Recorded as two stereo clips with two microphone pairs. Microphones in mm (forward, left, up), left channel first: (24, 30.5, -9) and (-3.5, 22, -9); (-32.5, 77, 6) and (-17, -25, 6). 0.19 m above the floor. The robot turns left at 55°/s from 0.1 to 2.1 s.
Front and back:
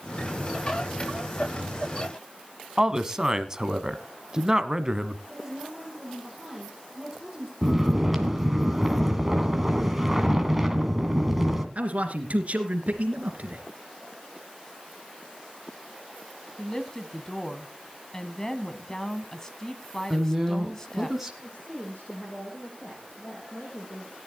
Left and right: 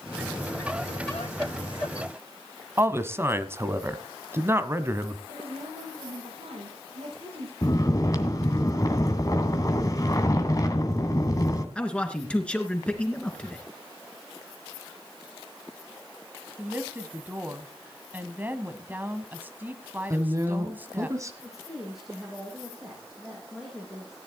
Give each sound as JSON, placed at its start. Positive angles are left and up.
{"t": 2.8, "sound": "a woman speaking", "azimuth_deg": -125, "distance_m": 1.1}
{"t": 5.3, "sound": "a woman speaking", "azimuth_deg": -70, "distance_m": 6.0}
{"t": 7.6, "sound": "snoring", "azimuth_deg": 120, "distance_m": 1.9}
{"t": 11.8, "sound": "a man speaking", "azimuth_deg": 175, "distance_m": 2.5}
{"t": 16.6, "sound": "a woman speaking", "azimuth_deg": -30, "distance_m": 1.4}
{"t": 20.1, "sound": "a woman speaking", "azimuth_deg": -90, "distance_m": 1.8}
{"t": 21.4, "sound": "a woman speaking", "azimuth_deg": 0, "distance_m": 7.5}